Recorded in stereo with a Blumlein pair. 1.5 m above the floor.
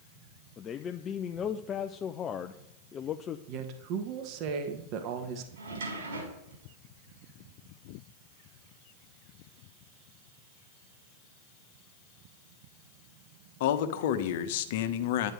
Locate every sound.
0.6 s a man speaking: 25° left, 0.6 m
3.5 s a woman speaking: 40° right, 1.8 m
5.6 s a drawer: 70° right, 5.5 m
13.6 s a man speaking: 50° left, 1.2 m